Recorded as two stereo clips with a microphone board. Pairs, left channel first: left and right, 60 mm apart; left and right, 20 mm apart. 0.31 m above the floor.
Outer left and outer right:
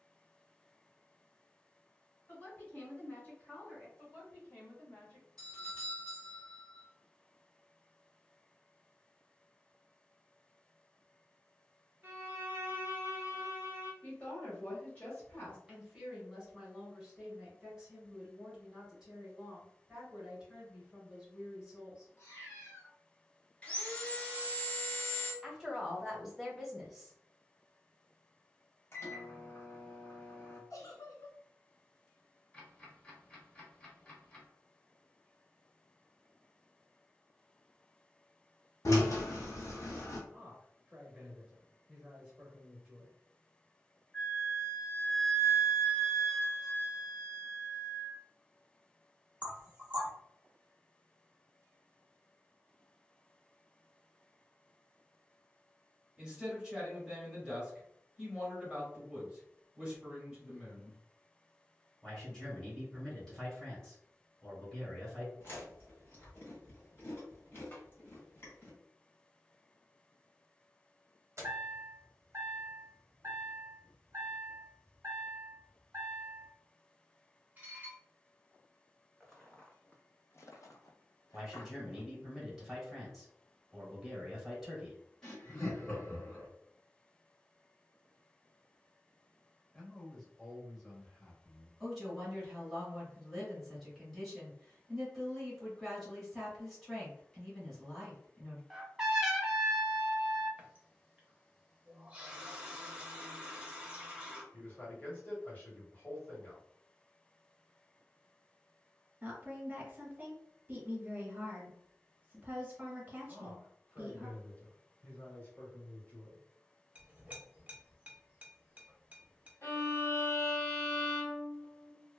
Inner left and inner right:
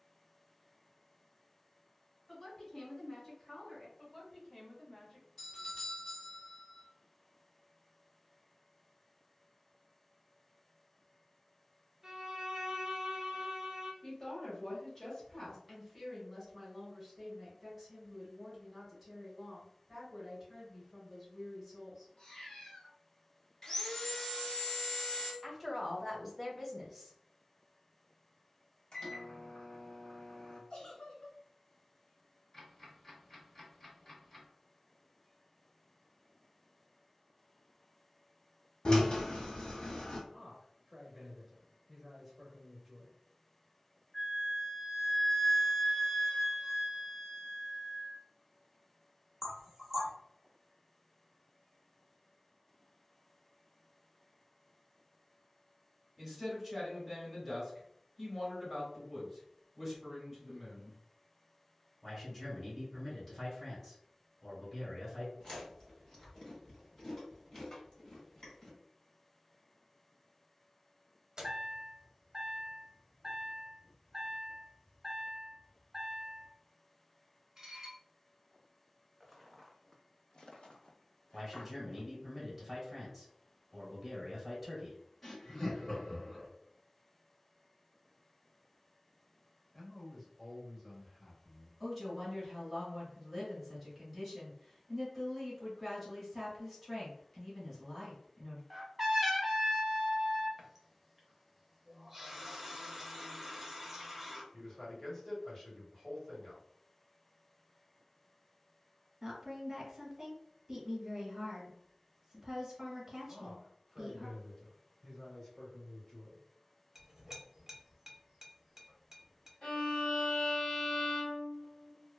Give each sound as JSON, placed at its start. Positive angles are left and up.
{"t": 2.3, "sound": "a woman speaking", "side_deg": 30, "distance_m": 1.7}
{"t": 4.0, "sound": "a woman speaking", "side_deg": 35, "distance_m": 1.8}
{"t": 5.4, "sound": "a doorbell", "side_deg": 10, "distance_m": 1.8}
{"t": 12.0, "sound": "a violin", "side_deg": -40, "distance_m": 0.7}
{"t": 14.0, "sound": "a woman speaking", "side_deg": 25, "distance_m": 1.3}
{"t": 15.7, "sound": "a woman speaking", "side_deg": -10, "distance_m": 1.7}
{"t": 22.2, "sound": "a cat meowing", "side_deg": 55, "distance_m": 1.0}
{"t": 23.6, "sound": "sawing", "side_deg": 20, "distance_m": 0.8}
{"t": 25.4, "sound": "a woman speaking", "side_deg": -5, "distance_m": 1.6}
{"t": 28.9, "sound": "a microwave", "side_deg": 45, "distance_m": 0.9}
{"t": 30.7, "sound": "a giggle", "side_deg": 70, "distance_m": 1.2}
{"t": 32.5, "sound": "ticking", "side_deg": 20, "distance_m": 1.0}
{"t": 38.9, "sound": "a drill", "side_deg": 60, "distance_m": 1.1}
{"t": 40.3, "sound": "a man speaking", "side_deg": -15, "distance_m": 1.2}
{"t": 44.1, "sound": "a flute", "side_deg": 0, "distance_m": 1.5}
{"t": 49.4, "sound": "knocking", "side_deg": -20, "distance_m": 0.8}
{"t": 56.2, "sound": "a man speaking", "side_deg": -15, "distance_m": 1.3}
{"t": 62.0, "sound": "a man speaking", "side_deg": 10, "distance_m": 1.8}
{"t": 65.4, "sound": "chewing", "side_deg": 40, "distance_m": 1.9}
{"t": 67.7, "sound": "a snare drum", "side_deg": 30, "distance_m": 0.9}
{"t": 71.4, "sound": "a chime", "side_deg": -50, "distance_m": 0.7}
{"t": 77.6, "sound": "dishes clattering", "side_deg": -25, "distance_m": 0.9}
{"t": 79.2, "sound": "footsteps", "side_deg": 0, "distance_m": 0.9}
{"t": 81.3, "sound": "a man speaking", "side_deg": 0, "distance_m": 1.4}
{"t": 85.2, "sound": "laughter", "side_deg": 10, "distance_m": 1.1}
{"t": 89.7, "sound": "a man speaking", "side_deg": 5, "distance_m": 1.2}
{"t": 91.8, "sound": "a woman speaking", "side_deg": 0, "distance_m": 1.5}
{"t": 98.7, "sound": "a trumpet", "side_deg": -10, "distance_m": 0.6}
{"t": 100.6, "sound": "a running tap", "side_deg": -20, "distance_m": 0.6}
{"t": 104.5, "sound": "a man speaking", "side_deg": 30, "distance_m": 1.3}
{"t": 109.2, "sound": "a woman speaking", "side_deg": -30, "distance_m": 1.1}
{"t": 113.3, "sound": "a man speaking", "side_deg": 30, "distance_m": 1.3}
{"t": 117.0, "sound": "a clink", "side_deg": -25, "distance_m": 0.6}
{"t": 119.6, "sound": "a violin", "side_deg": 45, "distance_m": 1.6}